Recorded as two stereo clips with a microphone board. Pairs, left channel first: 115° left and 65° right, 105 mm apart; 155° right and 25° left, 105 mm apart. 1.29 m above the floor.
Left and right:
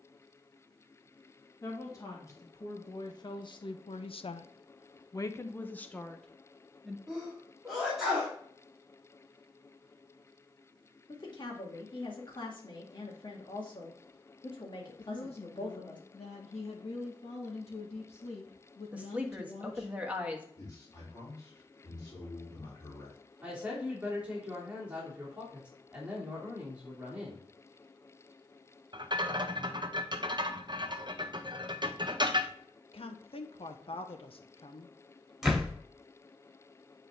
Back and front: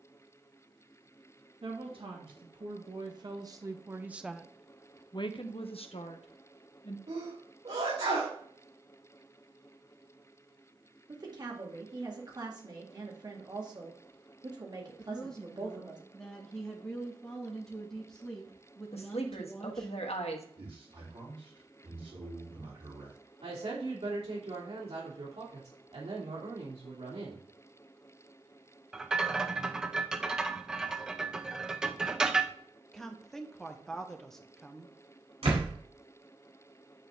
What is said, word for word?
Several times the poor boy fell asleep where he sat, wakened with a start, and With the cavalry, he has a classmate and a friend also, which will make it pleasant for both of them. That he had really fallen into a deep sleep, with the sleepers opening their eyes. Yes, I promised, and so the matter read. I said you'd better take your hands out of your pockets, and then your earnings would run in. Can't think why father doesn't come.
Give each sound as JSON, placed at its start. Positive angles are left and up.
{"t": 1.6, "sound": "a woman speaking", "azimuth_deg": 55, "distance_m": 1.9}
{"t": 7.1, "sound": "a sneeze", "azimuth_deg": 20, "distance_m": 2.5}
{"t": 11.1, "sound": "a woman speaking", "azimuth_deg": 70, "distance_m": 2.0}
{"t": 15.0, "sound": "a woman speaking", "azimuth_deg": 120, "distance_m": 1.7}
{"t": 18.9, "sound": "a woman speaking", "azimuth_deg": -145, "distance_m": 1.4}
{"t": 20.6, "sound": "a man speaking", "azimuth_deg": 60, "distance_m": 3.0}
{"t": 23.4, "sound": "a woman speaking", "azimuth_deg": 10, "distance_m": 3.0}
{"t": 28.9, "sound": "a rattle", "azimuth_deg": -55, "distance_m": 0.7}
{"t": 32.9, "sound": "a woman speaking", "azimuth_deg": 120, "distance_m": 1.0}
{"t": 35.4, "sound": "a door slam", "azimuth_deg": 20, "distance_m": 4.5}